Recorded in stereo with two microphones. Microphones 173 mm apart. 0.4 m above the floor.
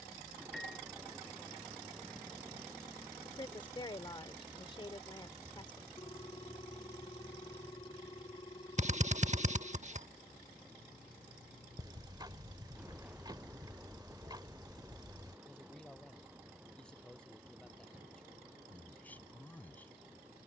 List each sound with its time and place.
0.5 s a piano: centre (ahead or behind)
3.2 s a woman speaking: 25° left (ahead or behind)
6.0 s a ringtone: 30° left (ahead or behind)
8.8 s a drill: 45° right (ahead or behind)
11.8 s ticking: 25° right (ahead or behind)
15.5 s a man speaking: 5° left (ahead or behind)
18.7 s a man speaking: 10° left (ahead or behind)